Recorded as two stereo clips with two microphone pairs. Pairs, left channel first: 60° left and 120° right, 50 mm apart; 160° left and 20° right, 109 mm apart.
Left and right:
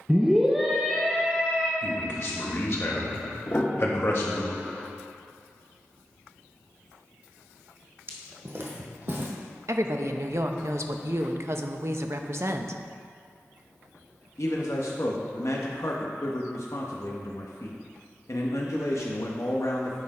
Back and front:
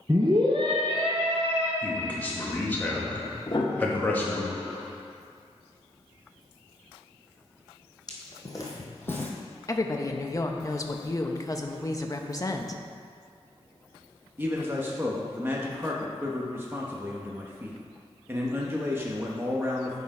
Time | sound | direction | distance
0.1 | a scream | 55° right | 0.9 m
1.8 | a man speaking | 85° left | 1.5 m
3.5 | a piano | 115° left | 0.9 m
8.1 | footsteps | 155° right | 1.7 m
9.7 | a woman speaking | 140° right | 0.6 m
14.4 | a man speaking | 45° left | 0.8 m